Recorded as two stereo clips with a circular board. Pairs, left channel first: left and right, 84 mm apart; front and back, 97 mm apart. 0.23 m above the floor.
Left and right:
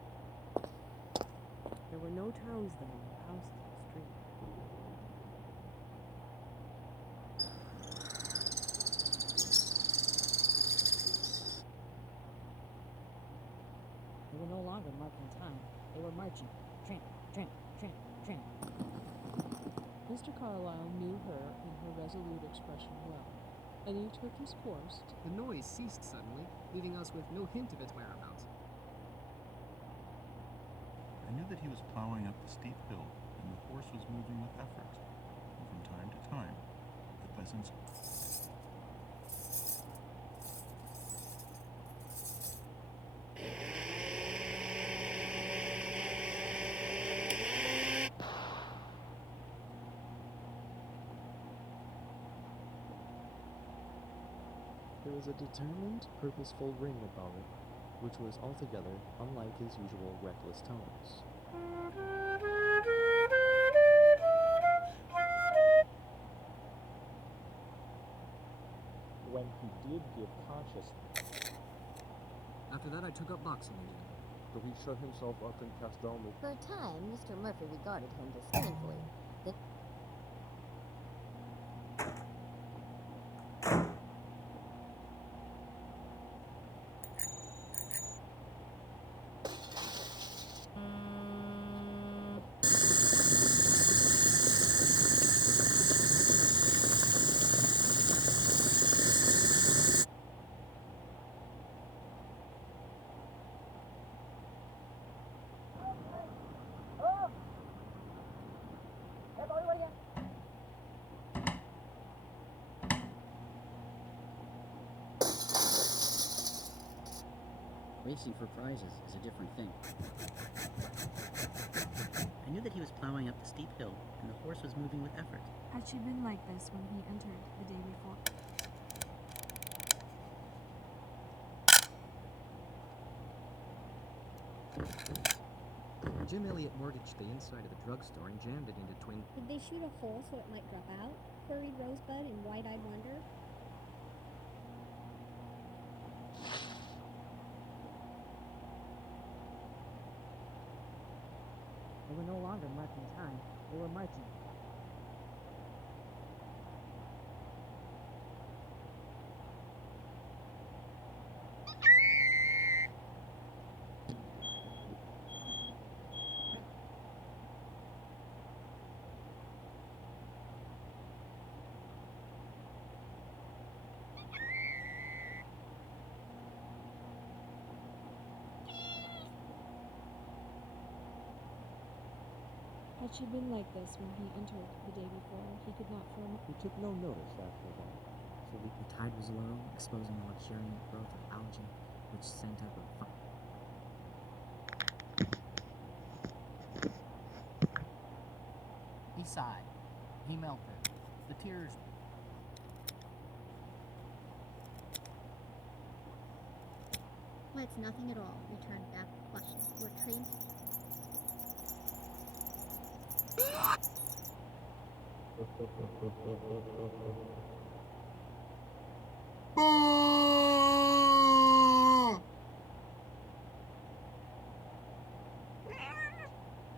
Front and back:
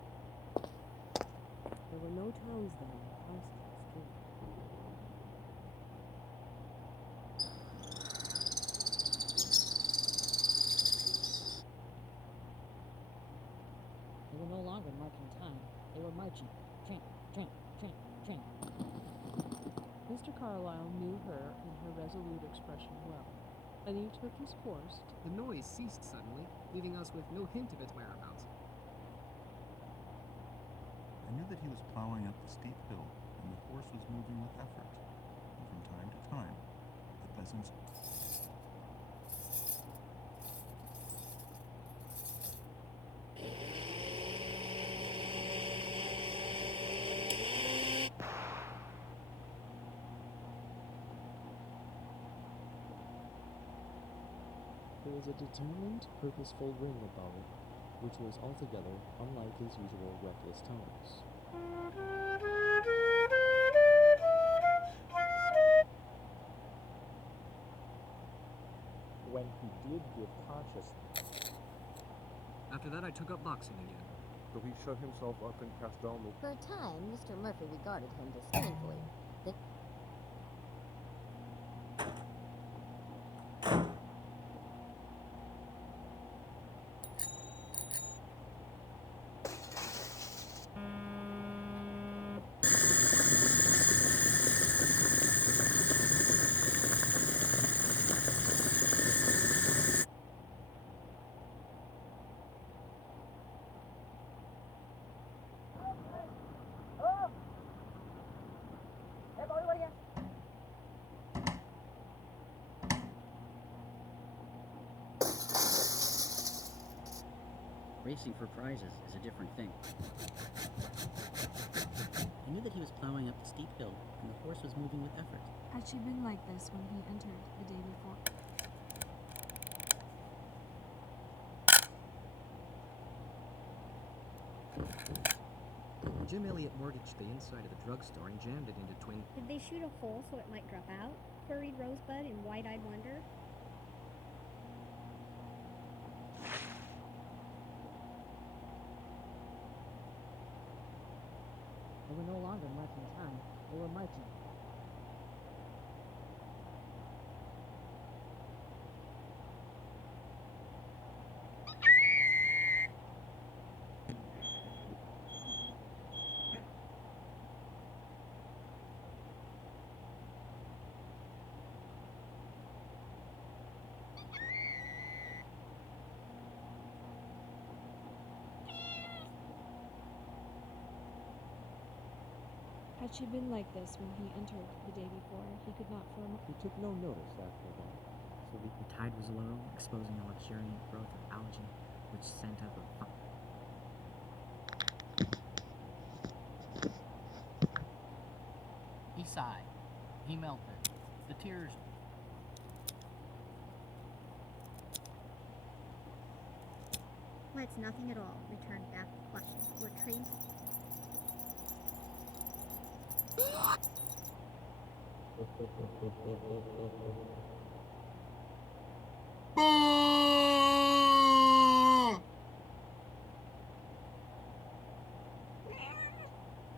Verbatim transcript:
There were no towns then, houses and streets. They were no longer marking time. They were marching. Tramp, tramp, tramp, tramp. Mister Carlyle knew her and her resolute expression well, and he took his course. The noise ceased suddenly, leaving us with no hint of its whereabouts. I knew that he was plowing up the steep hill, and the horse was moving with effort, and from time to time, the peasants... There was a determined, purposeful ring about it, which was altogether unlike his usual reckless tones. When he did give conscious... After that I took up boxing again. So he shut himself up and cast down the... For a time, Mister Murphy regarded him disdainfully. The Racing for prizes is a different thing. I knew that he was plowing up the steep hill, and the horse was moving with effort. Had she been like this when he entered the day before? Jim Elliot mortgaged the inside of the drugstore and jammed it into twin... Did they shoot a hole so it might drop out? Queried Rosebud in wide-eyed wonder. They were no longer marking time. They were marching. Had she been like this when he entered the day before, he could not form... He took no notice after that, so the, the tide was low, exposing a luxuriant growth of algae, which sent up a... He sighed. He melted. The tears... Why, it's nothing at all, returned back the question. We're trained...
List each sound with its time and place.
0.6 s footsteps: 25° right; by 1.8 s 115° right
1.9 s a woman speaking: 5° right
4.4 s a splash: 165° left
7.4 s a bird: 140° right
14.3 s a man speaking: 150° left
18.6 s a zipper: 35° right
20.1 s a woman speaking: 105° right
25.2 s a man speaking: 130° right
31.2 s a man speaking: 30° right
37.9 s cutlery clinking: 115° left
43.4 s a blender: 165° right
48.2 s an explosion: 115° left
55.0 s a man speaking: 10° left
61.5 s a flute: 55° right
69.3 s a man speaking: 60° right
71.1 s chewing: 5° left
72.7 s a man speaking: 80° left
74.5 s a man speaking: 115° left
76.4 s a woman speaking: 50° right
78.5 s a clunk: 60° right
82.0 s a door slam: 140° left
87.0 s a bicycle bell: 30° left
89.4 s breaking glass: 60° right
90.8 s a phone buzzing: 105° left
92.6 s boiling: 70° right
105.8 s a shout: 55° right
110.2 s a cupboard door: 145° left
115.2 s breaking glass: 125° right
118.0 s a man speaking: 75° left
119.8 s sawing: 140° left
122.4 s a man speaking: 170° right
125.7 s a woman speaking: 40° right
128.3 s a camera shutter: 170° right
134.8 s knocking: straight behind
136.3 s a man speaking: 130° left
139.4 s a woman speaking: 105° right
146.3 s a whoosh: 115° left
152.1 s a man speaking: 150° right
161.7 s a scream: 60° right
164.1 s a fire alarm: 70° right
174.2 s a scream: 35° right
178.7 s a cat meowing: 70° left
183.0 s a woman speaking: 85° right
186.5 s a man speaking: 130° right
188.8 s a man speaking: 105° left
194.7 s a crack: 140° right
199.2 s a man speaking: 115° left
200.8 s scissors: 165° left
207.5 s a woman speaking: 60° left
209.4 s keys jangling: 145° right
213.4 s a shout: 170° right
215.4 s laughter: 15° right
219.6 s a scream: 90° left
225.7 s a cat meowing: 5° right